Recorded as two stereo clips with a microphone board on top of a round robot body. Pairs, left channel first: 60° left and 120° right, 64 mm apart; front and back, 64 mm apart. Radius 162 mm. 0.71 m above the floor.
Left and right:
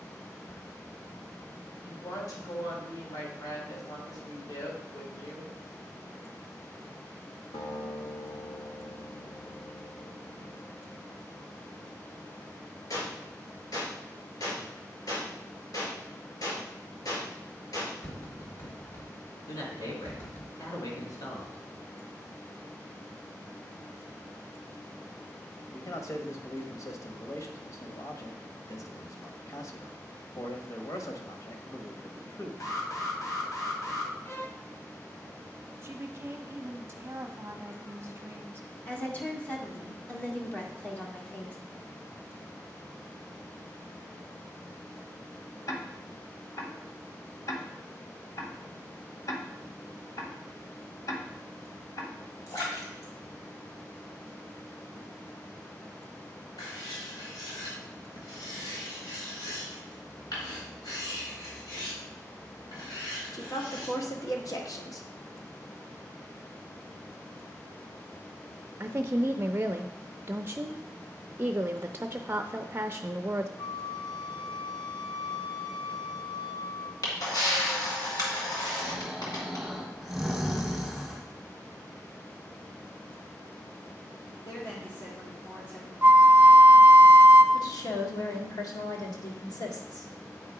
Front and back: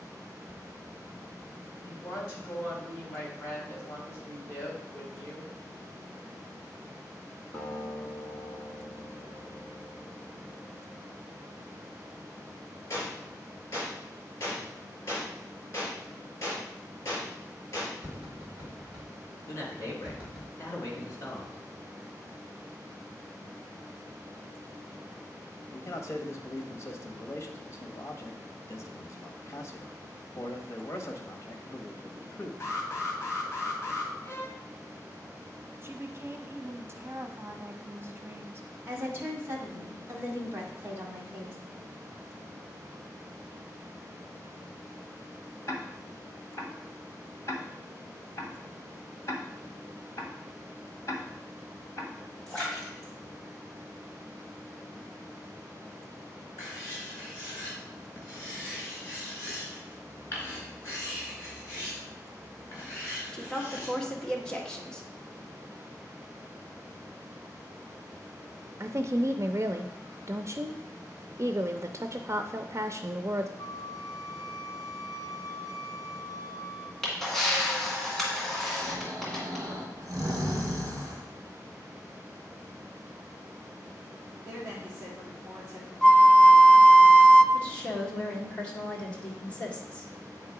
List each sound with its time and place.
0.5 s tapping: 40° left, 1.5 m
1.8 s a woman speaking: 55° left, 3.5 m
7.5 s a guitar: 70° left, 0.7 m
12.9 s a gunshot: 45° left, 3.5 m
18.0 s tapping: 105° left, 3 m
19.5 s a man speaking: 45° left, 3 m
25.7 s a man speaking: 40° left, 1.5 m
32.6 s an alarm: 45° left, 2 m
34.2 s a violin: 45° left, 1.3 m
35.8 s a woman speaking: 155° right, 0.9 m
38.9 s a woman speaking: 125° left, 1.5 m
45.7 s ticking: 40° left, 1.4 m
52.5 s a splash: 80° left, 3.5 m
56.6 s writing: 55° left, 3 m
63.3 s a woman speaking: 75° left, 1.5 m
68.8 s a woman speaking: 165° right, 0.6 m
73.6 s a flute: 45° left, 0.8 m
77.0 s a camera shutter: 85° left, 2.0 m
78.8 s snoring: 150° left, 2 m
84.5 s a woman speaking: 110° left, 1.9 m
86.0 s a flute: 80° right, 1.2 m
87.5 s a woman speaking: 70° left, 1.7 m